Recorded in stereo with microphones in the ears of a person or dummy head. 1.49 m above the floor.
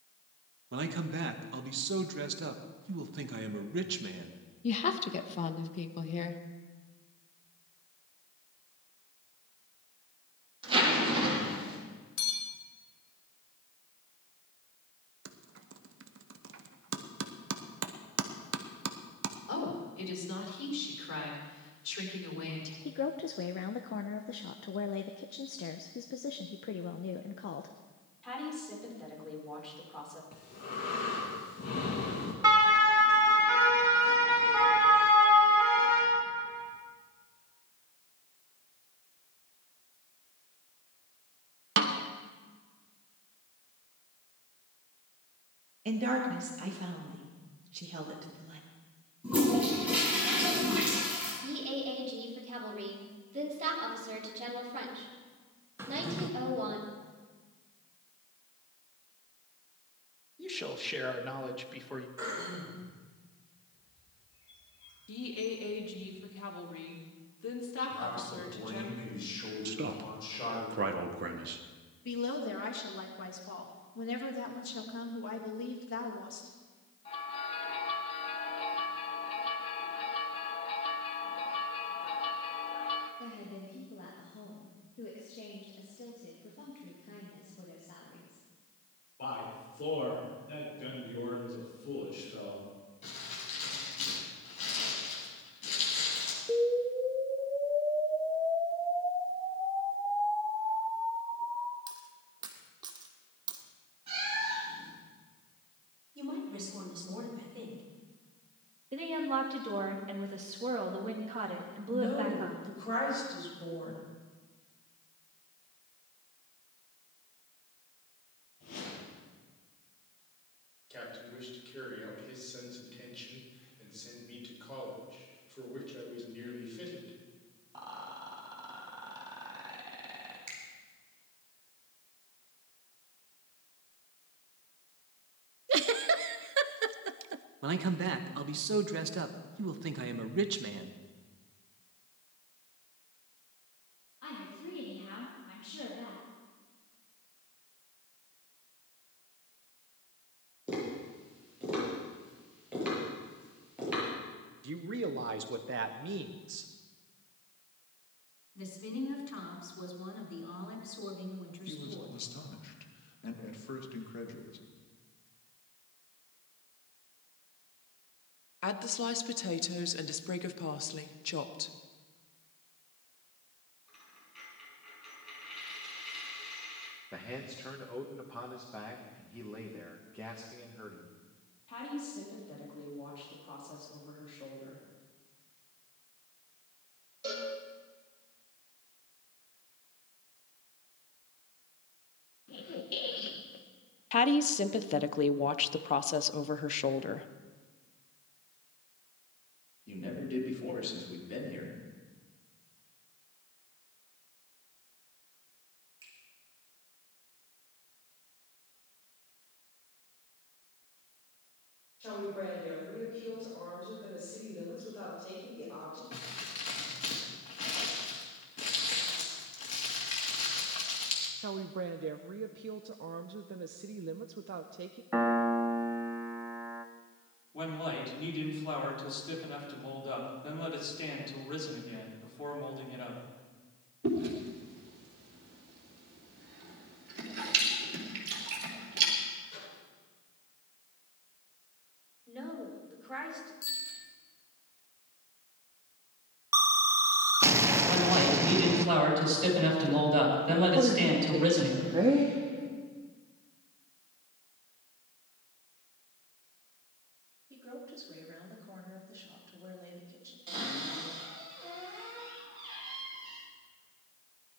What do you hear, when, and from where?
0.7 s a man speaking: 65° right (ahead or behind), 1.2 m
4.6 s a woman speaking: 40° left (ahead or behind), 1.2 m
10.6 s a zipper: 30° right (ahead or behind), 3.5 m
12.2 s a bell: 70° left (ahead or behind), 3 m
15.2 s typing on a keyboard: 70° right (ahead or behind), 0.9 m
19.5 s a woman speaking: 90° left, 5 m
22.9 s a woman speaking: 55° left (ahead or behind), 0.7 m
28.2 s a woman speaking: 5° left (ahead or behind), 6 m
30.3 s breathing: 45° left (ahead or behind), 2 m
32.4 s a siren: 20° right (ahead or behind), 4 m; by 36.0 s 10° right (ahead or behind), 8 m
41.8 s a snare drum: 65° right (ahead or behind), 0.9 m
45.9 s a woman speaking: 40° right (ahead or behind), 1.8 m
49.2 s a toilet flushing: 5° right (ahead or behind), 7.5 m
51.4 s a woman speaking: 40° right (ahead or behind), 4 m
55.8 s a drawer: 15° right (ahead or behind), 1.2 m
60.4 s a man speaking: centre (ahead or behind), 1.7 m
62.2 s throat clearing: 20° right (ahead or behind), 6 m
63.7 s a bird: 25° left (ahead or behind), 5.5 m
65.1 s a woman speaking: 85° left, 3 m
67.9 s a man speaking: 30° left (ahead or behind), 8 m
69.7 s a man speaking: 55° right (ahead or behind), 1.2 m
72.0 s a woman speaking: 65° left (ahead or behind), 2.5 m
77.0 s a bell: 35° left (ahead or behind), 1.8 m
83.2 s a woman speaking: 50° left (ahead or behind), 2.5 m
89.2 s a man speaking: 55° left (ahead or behind), 5.5 m
93.0 s crumpling: 40° left (ahead or behind), 7.5 m
96.5 s an explosion: 5° right (ahead or behind), 1.3 m
101.9 s a dropped coin: 25° right (ahead or behind), 1.7 m
104.1 s a cat meowing: 30° right (ahead or behind), 6.5 m
106.2 s a woman speaking: 30° right (ahead or behind), 8 m
108.9 s a woman speaking: 35° right (ahead or behind), 1.9 m
111.9 s a woman speaking: 25° left (ahead or behind), 6.5 m
118.6 s a whoosh: 55° left (ahead or behind), 5.5 m
120.9 s a man speaking: centre (ahead or behind), 7 m
127.7 s a rattle: 20° right (ahead or behind), 4 m
130.5 s a finger snap: 50° right (ahead or behind), 5 m
135.7 s a giggle: 70° right (ahead or behind), 0.5 m
137.6 s a man speaking: 70° right (ahead or behind), 1.0 m
144.2 s a woman speaking: 70° left (ahead or behind), 3 m
150.7 s tapping: 10° right (ahead or behind), 7 m
154.6 s a man speaking: 65° right (ahead or behind), 0.9 m
158.6 s a woman speaking: 75° left (ahead or behind), 4.5 m
161.7 s a man speaking: 65° left (ahead or behind), 2 m
168.6 s a woman speaking: 75° left (ahead or behind), 1.0 m
173.9 s a dropped coin: centre (ahead or behind), 6.5 m
177.1 s a man speaking: 5° right (ahead or behind), 1.5 m
181.7 s a woman speaking: 30° left (ahead or behind), 3.5 m
187.2 s a cowbell: 25° right (ahead or behind), 9 m
192.5 s a squeak: 50° left (ahead or behind), 1.0 m
194.1 s a woman speaking: 45° left (ahead or behind), 0.7 m
199.9 s a man speaking: 45° left (ahead or behind), 3.5 m
206.0 s a finger snap: 30° right (ahead or behind), 4.5 m
212.0 s a woman speaking: 10° left (ahead or behind), 6 m
216.1 s crumpling: 40° left (ahead or behind), 2 m
221.4 s a woman speaking: 60° right (ahead or behind), 0.6 m
225.1 s a piano: 15° right (ahead or behind), 1.1 m
227.5 s a man speaking: 30° left (ahead or behind), 4.5 m
234.0 s chewing: 60° right (ahead or behind), 3.5 m
239.5 s a microwave: 50° left (ahead or behind), 6.5 m
242.3 s a woman speaking: 5° right (ahead or behind), 4 m
243.6 s a bicycle bell: 45° left (ahead or behind), 8 m
246.5 s an explosion: 15° right (ahead or behind), 0.6 m
247.9 s a man speaking: 40° right (ahead or behind), 6 m
250.8 s a woman speaking: 30° right (ahead or behind), 2 m
257.5 s a woman speaking: 20° right (ahead or behind), 4.5 m
260.5 s a cupboard door: 30° right (ahead or behind), 8 m